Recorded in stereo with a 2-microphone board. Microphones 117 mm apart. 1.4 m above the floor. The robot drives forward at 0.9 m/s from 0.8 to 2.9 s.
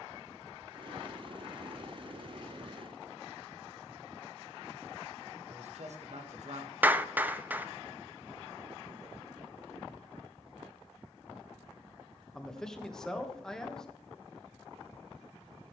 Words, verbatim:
It's just about to drop. On the fishing itself, I asked?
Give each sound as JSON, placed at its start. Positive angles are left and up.
{"t": 5.5, "sound": "a man speaking", "side_deg": -75, "distance_m": 1.7}
{"t": 6.8, "sound": "a clap", "side_deg": -15, "distance_m": 0.6}
{"t": 12.3, "sound": "a man speaking", "side_deg": 5, "distance_m": 1.5}